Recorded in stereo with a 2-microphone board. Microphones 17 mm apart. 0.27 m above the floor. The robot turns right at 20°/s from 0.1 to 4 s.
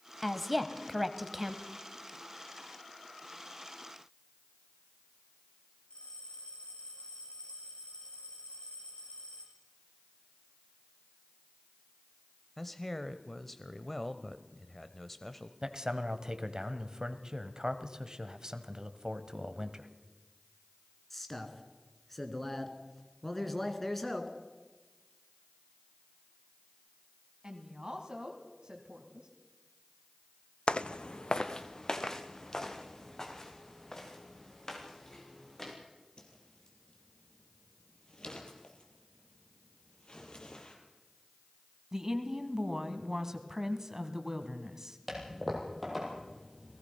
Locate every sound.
0.2 s a woman speaking: 5° left (ahead or behind), 1.6 m; by 1.6 s 15° right (ahead or behind), 1.6 m
5.9 s a bell: 80° left, 4 m
12.6 s a man speaking: 15° left (ahead or behind), 1.0 m
15.6 s a man speaking: 35° right (ahead or behind), 1.5 m
21.1 s a man speaking: 10° left (ahead or behind), 3 m
27.4 s a woman speaking: 50° right (ahead or behind), 2.5 m
30.7 s footsteps: 70° left (ahead or behind), 0.7 m; by 35.7 s 25° left (ahead or behind), 8 m
36.2 s a whoosh: 55° left (ahead or behind), 3.5 m
41.9 s a woman speaking: 25° right (ahead or behind), 2 m
45.1 s a toilet flushing: 5° right (ahead or behind), 6 m